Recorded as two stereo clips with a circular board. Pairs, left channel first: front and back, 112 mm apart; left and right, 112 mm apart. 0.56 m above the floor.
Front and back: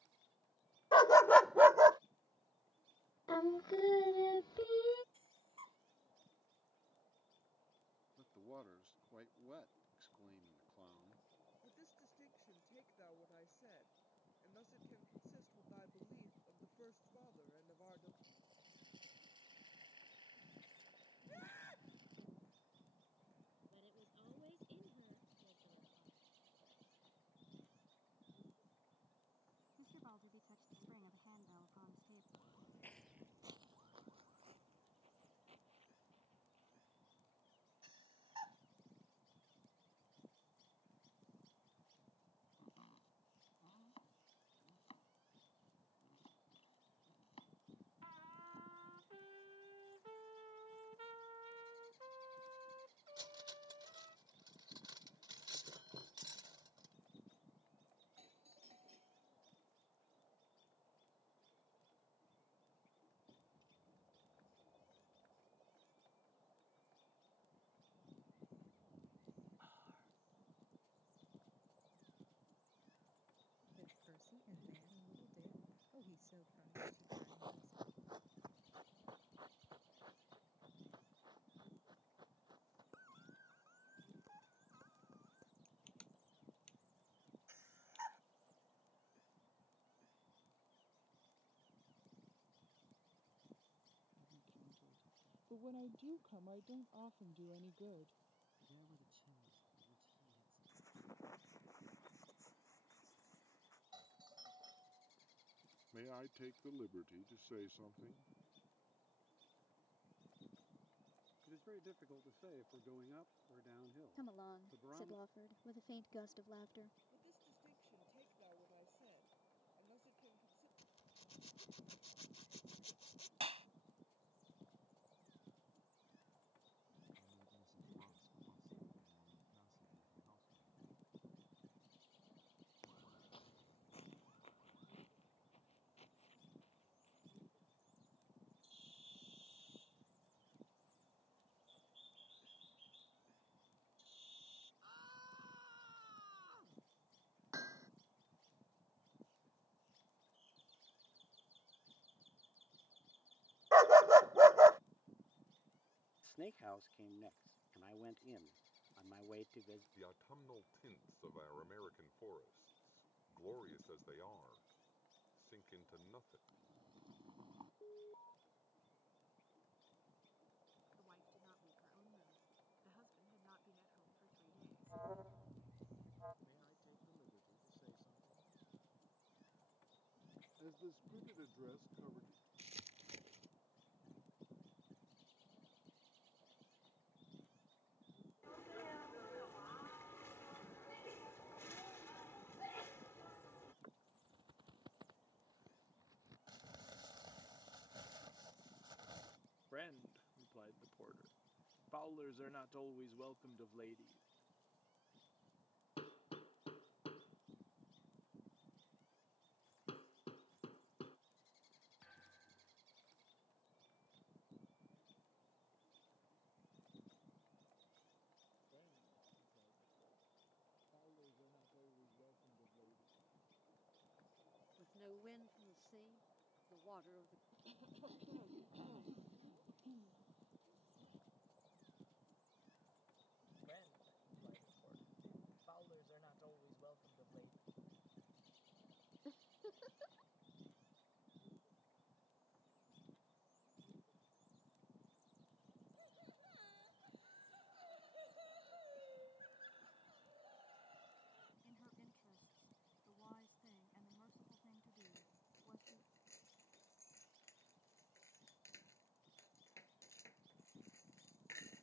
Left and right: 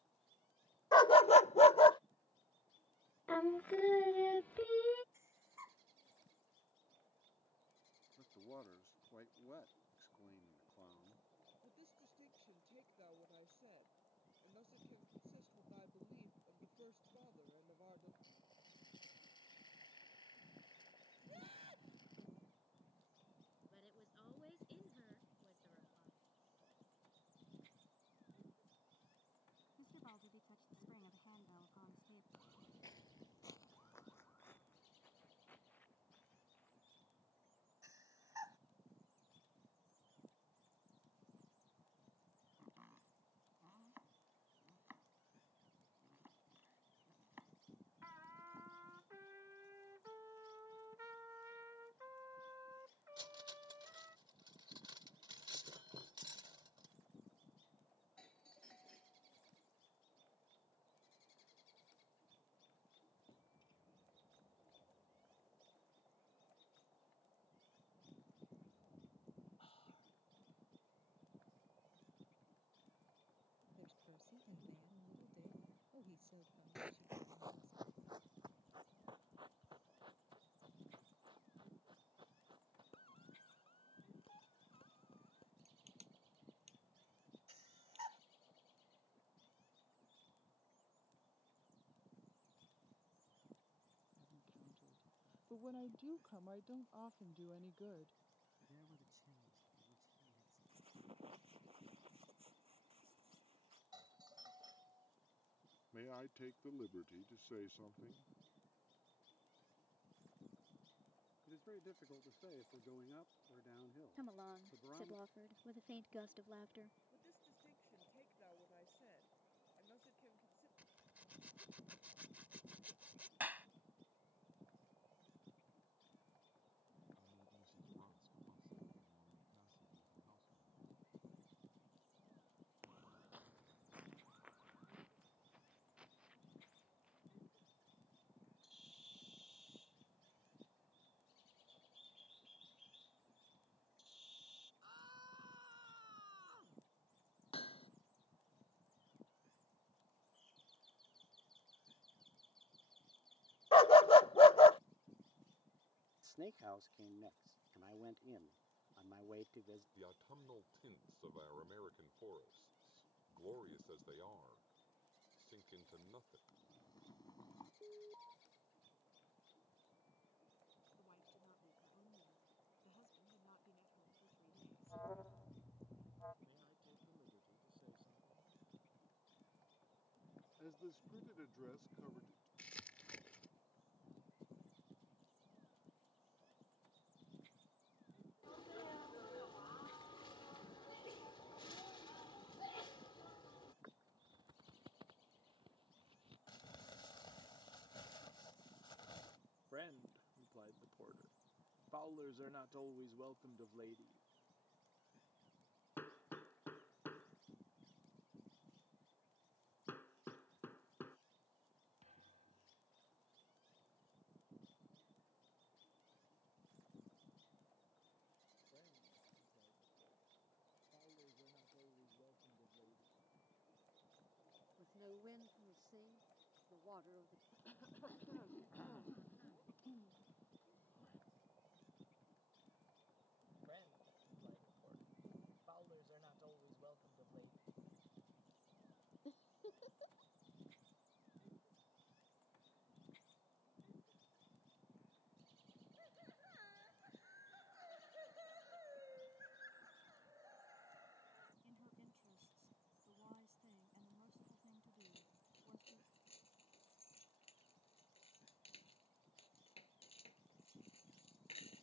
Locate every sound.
0.9 s a dog barking: 40° left; by 2.0 s 135° left
3.3 s singing: 20° left
5.1 s breathing: 155° right
8.2 s a man speaking: 110° left
11.6 s a woman speaking: 60° right
18.2 s frying: 135° left
21.3 s a scream: 65° right
23.7 s a woman speaking: straight behind
29.8 s a woman speaking: 135° left
32.3 s footsteps: 20° left; by 37.7 s 165° left
37.8 s breathing: 145° right
42.6 s chopping: 20° right
48.0 s a trumpet: 155° right
53.2 s cutlery clinking: 135° right
58.2 s a doorbell: 170° left
63.3 s a drawer: 135° left
69.6 s whispering: 110° left
73.8 s a woman speaking: 115° right
76.8 s running footsteps: 175° right; by 82.8 s 130° right
82.9 s a scream: 120° left
85.7 s crushing: 80° right
87.5 s breathing: 115° right
94.2 s a woman speaking: 170° right
98.7 s a man speaking: 150° right
100.7 s a squeak: 60° right
103.9 s a doorbell: 135° right
105.9 s a man speaking: 135° left
111.5 s a man speaking: 130° left
114.2 s a woman speaking: 20° right
117.1 s a woman speaking: 160° left
120.8 s a zipper: 15° right
123.4 s a clap: 165° right
127.2 s a man speaking: 125° right
132.8 s footsteps: 35° right; by 138.4 s 10° right
138.6 s a bird: 175° right
144.8 s a scream: 135° right
147.5 s hammering: 120° left
150.3 s a doorbell: 175° left
153.7 s a dog barking: 120° left
156.2 s a man speaking: 70° right
159.9 s a man speaking: 65° right
166.5 s boiling: 140° left
167.8 s an alarm: 15° right
171.0 s a woman speaking: 105° left
174.9 s an alarm: 135° left
176.4 s a man speaking: 50° right
180.6 s a man speaking: 175° left
182.6 s crumpling: 170° left
188.4 s a sneeze: 60° left
193.8 s footsteps: 145° right; by 196.4 s 120° right
196.5 s crumpling: 135° left
199.7 s a man speaking: 75° right
206.0 s hammering: 20° left
212.0 s a thud: 80° right
218.7 s a man speaking: 35° left
224.8 s a man speaking: 90° right
227.5 s throat clearing: 165° left
233.7 s a man speaking: 50° right
239.2 s a giggle: 80° left
246.0 s laughter: 150° right
251.6 s a woman speaking: 75° right
255.0 s keys jangling: 65° left